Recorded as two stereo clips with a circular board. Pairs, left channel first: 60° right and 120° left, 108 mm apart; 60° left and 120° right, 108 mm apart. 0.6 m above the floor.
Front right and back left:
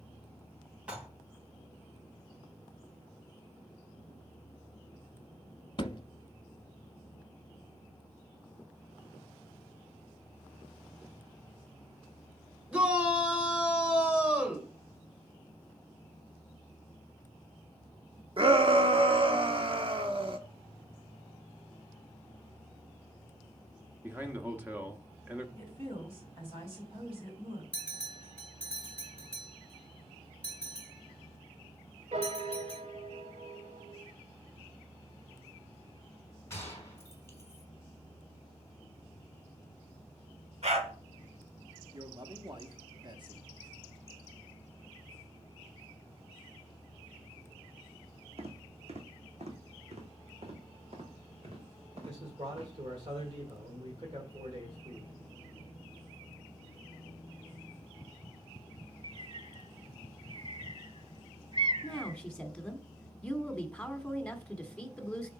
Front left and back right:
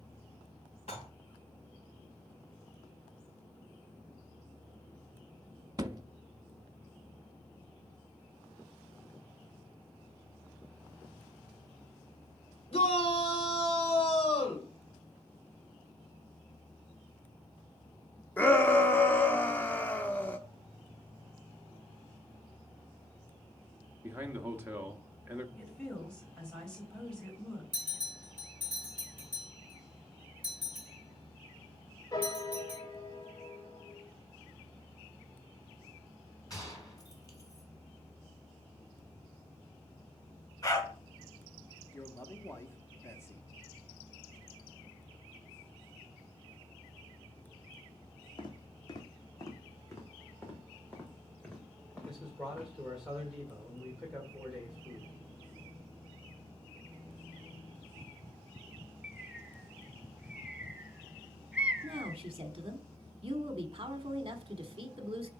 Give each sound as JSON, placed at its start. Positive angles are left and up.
{"t": 0.9, "sound": "dishes clattering", "azimuth_deg": 40, "distance_m": 2.5}
{"t": 5.8, "sound": "a thud", "azimuth_deg": -80, "distance_m": 0.6}
{"t": 12.7, "sound": "a shout", "azimuth_deg": 40, "distance_m": 2.0}
{"t": 18.4, "sound": "a shout", "azimuth_deg": 130, "distance_m": 0.9}
{"t": 24.0, "sound": "a man speaking", "azimuth_deg": 180, "distance_m": 1.1}
{"t": 25.6, "sound": "a woman speaking", "azimuth_deg": 140, "distance_m": 4.0}
{"t": 27.7, "sound": "a bell", "azimuth_deg": 20, "distance_m": 3.0}
{"t": 32.1, "sound": "a piano", "azimuth_deg": 115, "distance_m": 1.1}
{"t": 36.5, "sound": "a gunshot", "azimuth_deg": 5, "distance_m": 3.5}
{"t": 40.6, "sound": "a dog barking", "azimuth_deg": 115, "distance_m": 1.5}
{"t": 41.9, "sound": "a man speaking", "azimuth_deg": 110, "distance_m": 1.0}
{"t": 48.4, "sound": "footsteps", "azimuth_deg": 100, "distance_m": 2.0}
{"t": 52.0, "sound": "a man speaking", "azimuth_deg": 155, "distance_m": 1.7}
{"t": 59.0, "sound": "a bird", "azimuth_deg": 160, "distance_m": 0.6}
{"t": 61.8, "sound": "a woman speaking", "azimuth_deg": -140, "distance_m": 1.4}